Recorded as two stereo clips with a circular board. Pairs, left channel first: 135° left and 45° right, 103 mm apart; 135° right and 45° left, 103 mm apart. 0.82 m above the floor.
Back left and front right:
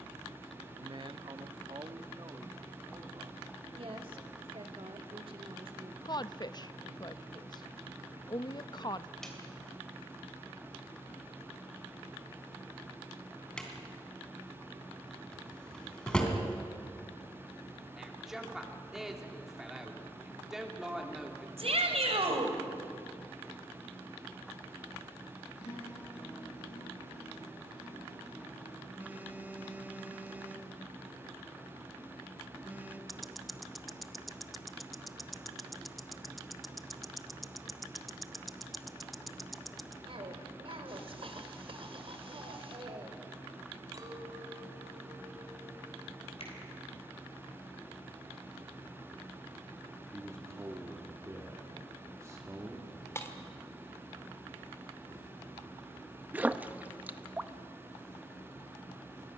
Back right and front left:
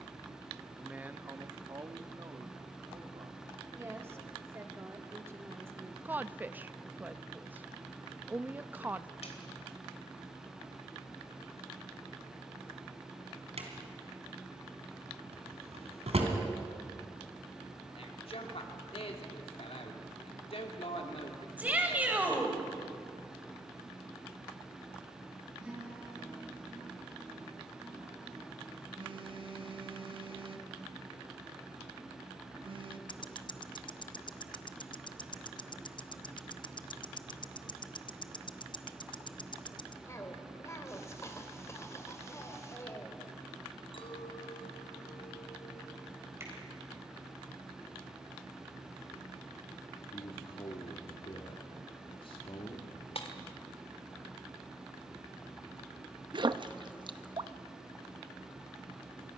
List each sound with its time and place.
0.8 s a man speaking: 35° right, 0.6 m; by 4.3 s 5° left, 2.5 m
3.8 s a woman speaking: 20° right, 1.9 m
6.0 s a woman speaking: 110° left, 0.5 m
9.2 s a snare drum: 140° right, 3 m
13.6 s a drawer: 50° left, 3 m
17.9 s a man speaking: 130° right, 2.5 m
21.6 s a shout: 30° right, 3.5 m
25.6 s a guitar: 125° left, 6 m
29.0 s a phone buzzing: 25° left, 1.2 m
33.1 s ticking: 135° right, 0.6 m
40.0 s a cough: 75° right, 2.5 m
43.9 s a clink: 100° right, 1.4 m
46.4 s a finger snap: 110° left, 4 m
50.1 s a man speaking: 105° right, 1.6 m
53.1 s breaking glass: 160° right, 1.7 m
56.3 s a splash: 25° left, 0.7 m